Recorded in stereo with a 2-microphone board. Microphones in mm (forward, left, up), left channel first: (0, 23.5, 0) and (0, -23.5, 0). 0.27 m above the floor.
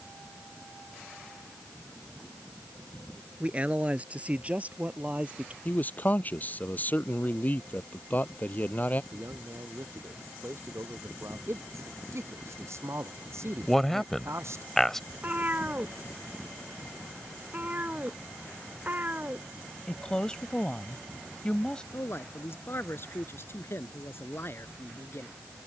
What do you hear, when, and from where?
3.4 s a man speaking: 25° right (ahead or behind); by 5.5 s 30° right (ahead or behind)
5.7 s a man speaking: 35° left (ahead or behind)
9.1 s a man speaking: 75° right (ahead or behind)
11.5 s a man speaking: 70° right (ahead or behind)
13.7 s a man speaking: 5° left (ahead or behind)
15.1 s a cat meowing: 40° right (ahead or behind)
19.9 s a woman speaking: 20° left (ahead or behind)
21.9 s a man speaking: 60° left (ahead or behind)